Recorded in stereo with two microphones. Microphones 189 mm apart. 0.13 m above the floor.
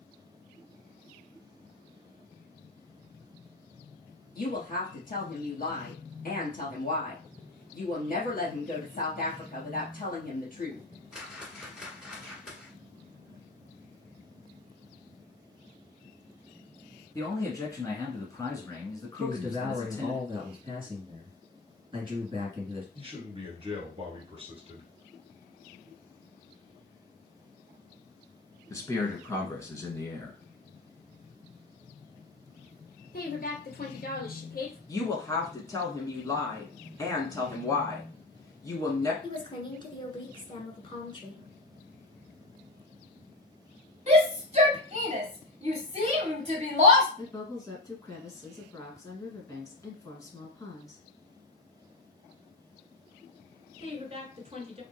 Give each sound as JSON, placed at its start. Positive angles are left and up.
{"t": 4.3, "sound": "a woman speaking", "side_deg": 50, "distance_m": 2.5}
{"t": 11.1, "sound": "a whoosh", "side_deg": -5, "distance_m": 1.6}
{"t": 17.1, "sound": "a man speaking", "side_deg": 20, "distance_m": 1.8}
{"t": 19.2, "sound": "a man speaking", "side_deg": -30, "distance_m": 1.9}
{"t": 22.9, "sound": "a man speaking", "side_deg": -30, "distance_m": 1.6}
{"t": 28.7, "sound": "a man speaking", "side_deg": 15, "distance_m": 1.3}
{"t": 33.1, "sound": "a woman speaking", "side_deg": 55, "distance_m": 2.5}
{"t": 34.9, "sound": "a woman speaking", "side_deg": 20, "distance_m": 1.2}
{"t": 39.2, "sound": "a woman speaking", "side_deg": 25, "distance_m": 1.2}
{"t": 44.1, "sound": "a shout", "side_deg": -35, "distance_m": 1.6}
{"t": 47.2, "sound": "a woman speaking", "side_deg": 15, "distance_m": 1.5}
{"t": 53.8, "sound": "a woman speaking", "side_deg": -35, "distance_m": 1.2}